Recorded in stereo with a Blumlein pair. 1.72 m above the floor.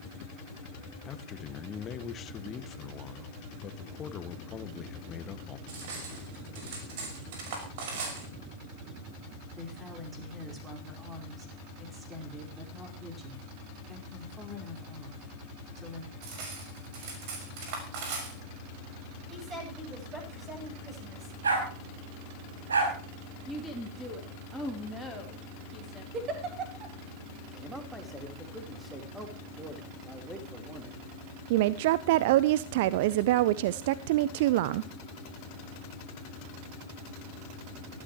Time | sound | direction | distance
1.1 | a man speaking | 25° left | 1.8 m
5.7 | cutlery clinking | 50° right | 6 m
9.5 | a woman speaking | 20° right | 5 m
16.2 | cutlery clinking | 45° right | 6 m
19.3 | a woman speaking | 25° right | 9.5 m
21.4 | a dog barking | 70° right | 5.5 m
23.5 | a woman speaking | 5° right | 3.5 m
26.1 | a giggle | 35° right | 3.5 m
27.5 | a man speaking | 10° right | 4 m
31.5 | a woman speaking | 50° right | 0.6 m